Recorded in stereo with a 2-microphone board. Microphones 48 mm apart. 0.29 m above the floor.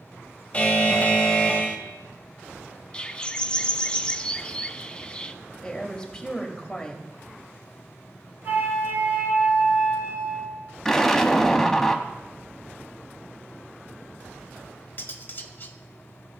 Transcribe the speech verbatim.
The air is pure and quiet.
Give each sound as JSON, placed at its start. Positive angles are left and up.
{"t": 0.5, "sound": "a buzzer", "side_deg": 30, "distance_m": 1.0}
{"t": 2.9, "sound": "a bird", "side_deg": 20, "distance_m": 0.5}
{"t": 5.6, "sound": "a woman speaking", "side_deg": 15, "distance_m": 1.2}
{"t": 8.4, "sound": "a flute", "side_deg": -50, "distance_m": 4.0}
{"t": 10.8, "sound": "an explosion", "side_deg": 10, "distance_m": 0.8}
{"t": 15.0, "sound": "cutlery clinking", "side_deg": 45, "distance_m": 0.7}